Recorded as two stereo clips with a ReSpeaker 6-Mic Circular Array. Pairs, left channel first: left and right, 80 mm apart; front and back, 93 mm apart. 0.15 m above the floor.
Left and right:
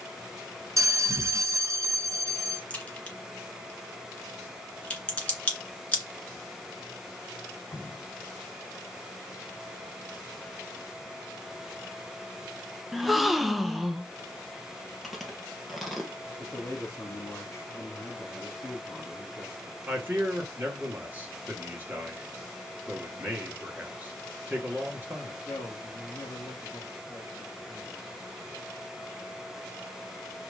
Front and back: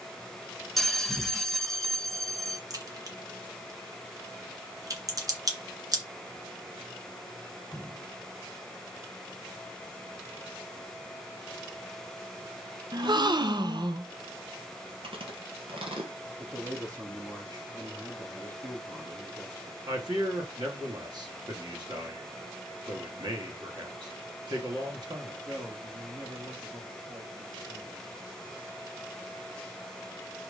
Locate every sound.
0.8 s a bell: 85° right, 0.6 m
2.7 s a crack: 155° left, 1.7 m
7.7 s dripping: 65° left, 1.7 m
12.9 s a gasp: straight behind, 0.6 m
15.0 s chewing: straight behind, 1.9 m
16.4 s a man speaking: 140° left, 3 m
19.9 s a man speaking: 150° right, 2.5 m
25.2 s a man speaking: 150° left, 4 m